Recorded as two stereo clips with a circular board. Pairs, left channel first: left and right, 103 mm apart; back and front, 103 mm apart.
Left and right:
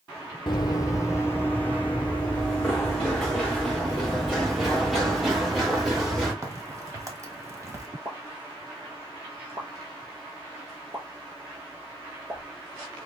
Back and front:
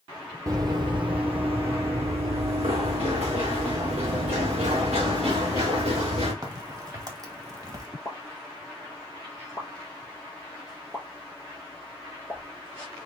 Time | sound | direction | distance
0.5 | running footsteps | 50° left | 0.7 m
6.4 | a crack | 40° right | 1.1 m
8.1 | a pop | 55° right | 1.2 m